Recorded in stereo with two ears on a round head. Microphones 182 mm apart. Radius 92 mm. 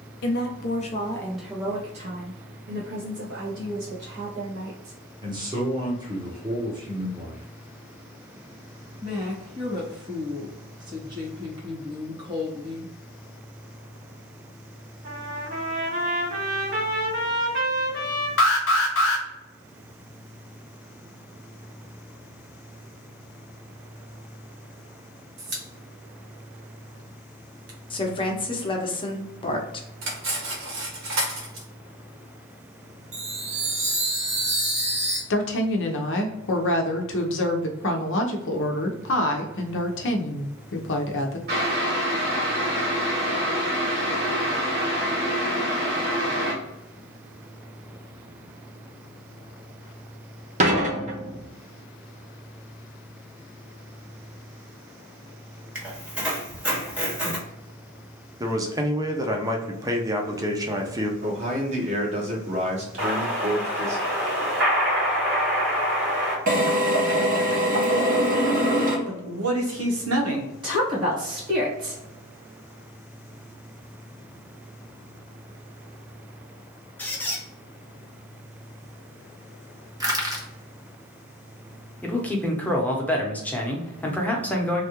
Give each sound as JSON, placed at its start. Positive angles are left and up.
{"t": 0.2, "sound": "a woman speaking", "side_deg": 55, "distance_m": 0.7}
{"t": 5.2, "sound": "a man speaking", "side_deg": -20, "distance_m": 1.1}
{"t": 9.0, "sound": "a woman speaking", "side_deg": -20, "distance_m": 1.4}
{"t": 15.0, "sound": "a trumpet", "side_deg": -50, "distance_m": 1.9}
{"t": 18.4, "sound": "an alarm", "side_deg": 60, "distance_m": 0.8}
{"t": 25.4, "sound": "a pop", "side_deg": -65, "distance_m": 1.0}
{"t": 27.9, "sound": "a woman speaking", "side_deg": 25, "distance_m": 0.8}
{"t": 30.0, "sound": "cutlery clinking", "side_deg": -70, "distance_m": 1.3}
{"t": 33.1, "sound": "a chime", "side_deg": -35, "distance_m": 0.8}
{"t": 35.3, "sound": "a woman speaking", "side_deg": 70, "distance_m": 0.7}
{"t": 41.5, "sound": "boiling", "side_deg": -55, "distance_m": 1.6}
{"t": 50.6, "sound": "dishes clattering", "side_deg": -35, "distance_m": 0.8}
{"t": 55.8, "sound": "a squeak", "side_deg": -10, "distance_m": 1.1}
{"t": 58.4, "sound": "a man speaking", "side_deg": -15, "distance_m": 0.6}
{"t": 61.2, "sound": "a man speaking", "side_deg": -35, "distance_m": 1.1}
{"t": 63.0, "sound": "an explosion", "side_deg": -60, "distance_m": 1.9}
{"t": 66.5, "sound": "a drill", "side_deg": -40, "distance_m": 0.9}
{"t": 69.1, "sound": "a man speaking", "side_deg": -80, "distance_m": 1.0}
{"t": 70.6, "sound": "a woman speaking", "side_deg": -25, "distance_m": 1.3}
{"t": 77.0, "sound": "a squeak", "side_deg": 10, "distance_m": 0.7}
{"t": 80.0, "sound": "crushing", "side_deg": -20, "distance_m": 1.0}
{"t": 82.0, "sound": "a man speaking", "side_deg": 10, "distance_m": 0.9}